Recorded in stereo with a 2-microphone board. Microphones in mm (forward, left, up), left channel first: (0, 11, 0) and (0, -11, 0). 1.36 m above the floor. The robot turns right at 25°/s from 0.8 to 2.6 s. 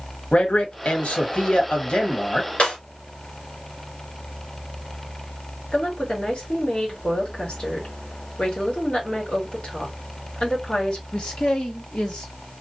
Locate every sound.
0.3 s a man speaking: 105° left, 1.1 m; by 2.5 s 150° left, 1.1 m
2.6 s breaking glass: 50° left (ahead or behind), 2 m
5.7 s a woman speaking: 50° left (ahead or behind), 2 m
11.1 s a man speaking: 55° left (ahead or behind), 0.8 m